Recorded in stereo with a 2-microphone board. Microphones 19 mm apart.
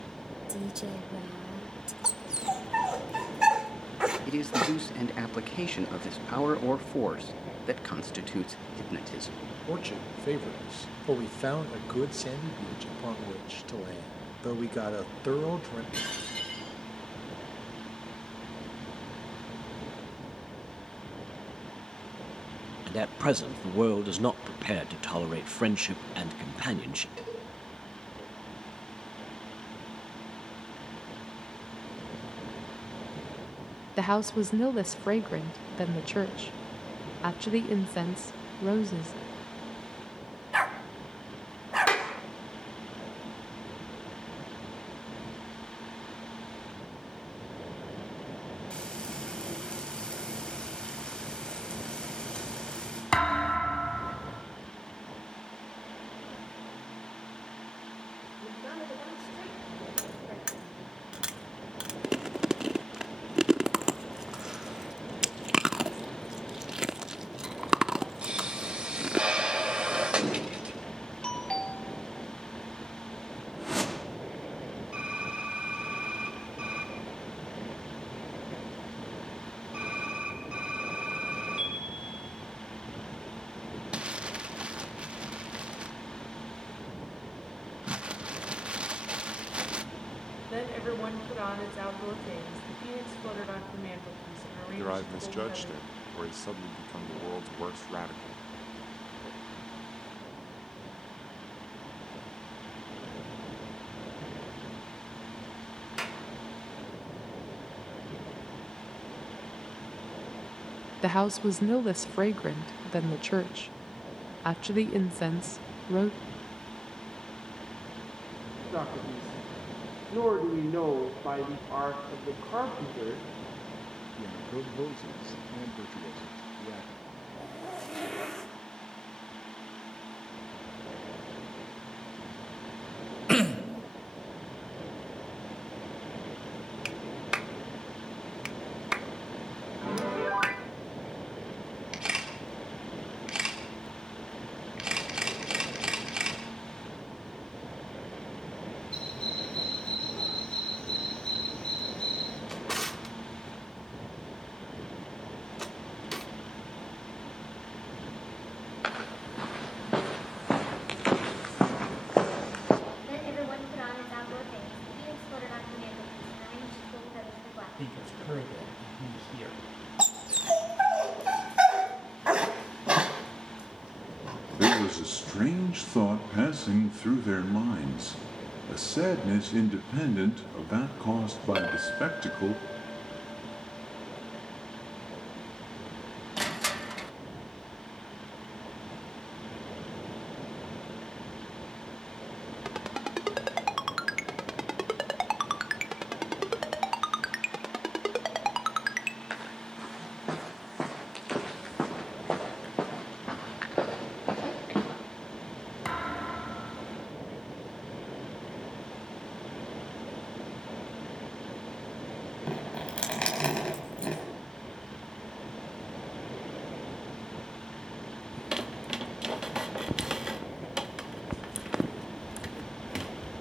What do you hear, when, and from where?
0.5 s a woman speaking: 35° right (ahead or behind), 1.3 m
2.0 s a dog barking: 45° right (ahead or behind), 0.8 m
4.3 s a man speaking: 45° left (ahead or behind), 0.8 m
9.7 s a man speaking: 20° left (ahead or behind), 1.2 m
15.9 s dishes clattering: 85° left, 10 m
22.9 s a man speaking: 45° right (ahead or behind), 0.6 m
27.2 s a cowbell: 40° right (ahead or behind), 8 m
34.0 s a woman speaking: 35° left (ahead or behind), 0.5 m
40.5 s a dog barking: 25° right (ahead or behind), 0.9 m
41.9 s a clap: 80° left, 2.5 m
48.7 s frying: 65° left (ahead or behind), 6 m
53.1 s a thud: 45° left (ahead or behind), 1.7 m
58.4 s a woman speaking: 20° right (ahead or behind), 3 m
60.0 s cutlery clinking: 55° right (ahead or behind), 0.8 m
62.0 s chewing: 35° right (ahead or behind), 0.6 m
68.2 s a pop: 70° right (ahead or behind), 4 m
71.2 s a doorbell: 50° left (ahead or behind), 2.5 m
73.5 s a whoosh: 5° left (ahead or behind), 0.6 m
74.9 s typing on a keyboard: 80° right, 4.5 m
81.6 s a chime: 45° right (ahead or behind), 7 m
83.9 s crumpling: 75° right (ahead or behind), 0.6 m
90.5 s a woman speaking: 10° left (ahead or behind), 4 m
94.7 s a man speaking: centre (ahead or behind), 0.7 m
106.0 s a clap: 15° right (ahead or behind), 1.7 m
111.0 s a woman speaking: 25° left (ahead or behind), 0.5 m
118.7 s a man speaking: 80° right, 1.9 m
124.2 s a man speaking: 60° left (ahead or behind), 0.9 m
127.3 s a zipper: 30° left (ahead or behind), 3 m
133.3 s throat clearing: 25° left (ahead or behind), 0.7 m
136.8 s a clap: 35° right (ahead or behind), 0.8 m
139.8 s a piano: 45° right (ahead or behind), 1.1 m
141.9 s a camera shutter: 45° right (ahead or behind), 3 m
148.9 s a dog barking: 65° left (ahead or behind), 9.5 m
152.5 s a drawer: 10° left (ahead or behind), 1.0 m
158.8 s footsteps: 15° left (ahead or behind), 4.5 m; by 162.8 s 50° left (ahead or behind), 2.5 m
163.1 s a woman speaking: 60° left (ahead or behind), 5.5 m
167.8 s a man speaking: 5° right (ahead or behind), 5 m
170.0 s a dog barking: 70° right (ahead or behind), 2 m
174.6 s a man speaking: 35° right (ahead or behind), 1.7 m
181.6 s a clink: 90° right, 5 m
186.4 s crushing: centre (ahead or behind), 0.8 m
192.7 s a ringtone: 25° right (ahead or behind), 0.8 m
199.3 s footsteps: 15° right (ahead or behind), 5 m; by 204.9 s 65° left (ahead or behind), 7 m
205.8 s a thud: 25° left (ahead or behind), 1.6 m
212.5 s dripping: 70° left (ahead or behind), 5 m
218.3 s a squeak: 30° right (ahead or behind), 0.9 m